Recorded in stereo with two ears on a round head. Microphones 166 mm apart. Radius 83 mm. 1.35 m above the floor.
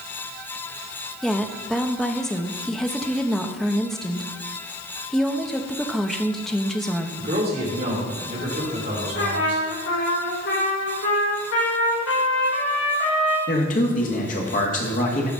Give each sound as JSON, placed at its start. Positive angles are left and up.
{"t": 1.2, "sound": "a woman speaking", "side_deg": 0, "distance_m": 0.8}
{"t": 7.2, "sound": "a man speaking", "side_deg": -35, "distance_m": 5.0}
{"t": 9.2, "sound": "a trumpet", "side_deg": 80, "distance_m": 4.0}
{"t": 13.5, "sound": "a man speaking", "side_deg": 45, "distance_m": 2.0}